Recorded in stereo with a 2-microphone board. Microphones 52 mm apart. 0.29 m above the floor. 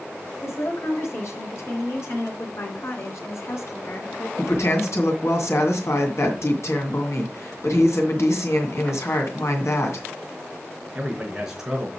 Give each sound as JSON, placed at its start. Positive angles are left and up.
{"t": 0.4, "sound": "a woman speaking", "side_deg": 55, "distance_m": 4.5}
{"t": 4.4, "sound": "a woman speaking", "side_deg": 65, "distance_m": 2.5}
{"t": 10.9, "sound": "a man speaking", "side_deg": -10, "distance_m": 4.0}